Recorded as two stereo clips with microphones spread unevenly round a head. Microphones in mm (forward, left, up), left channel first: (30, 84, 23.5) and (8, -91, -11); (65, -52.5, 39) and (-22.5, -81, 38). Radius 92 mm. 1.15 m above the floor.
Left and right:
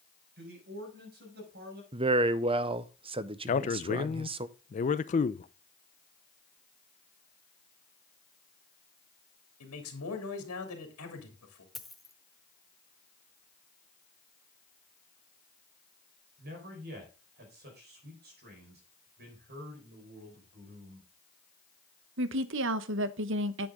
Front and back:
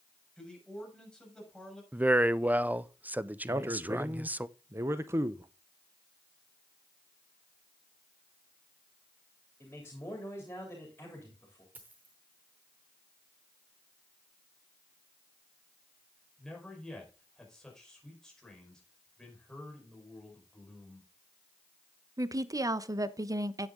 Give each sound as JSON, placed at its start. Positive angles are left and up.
{"t": 0.4, "sound": "a man speaking", "azimuth_deg": -65, "distance_m": 6.5}
{"t": 1.9, "sound": "a man speaking", "azimuth_deg": -100, "distance_m": 0.6}
{"t": 3.5, "sound": "a man speaking", "azimuth_deg": 135, "distance_m": 0.6}
{"t": 9.6, "sound": "a man speaking", "azimuth_deg": 95, "distance_m": 3.0}
{"t": 11.8, "sound": "a dropped coin", "azimuth_deg": 140, "distance_m": 0.8}
{"t": 16.4, "sound": "a man speaking", "azimuth_deg": -65, "distance_m": 5.0}
{"t": 22.2, "sound": "a woman speaking", "azimuth_deg": -110, "distance_m": 0.9}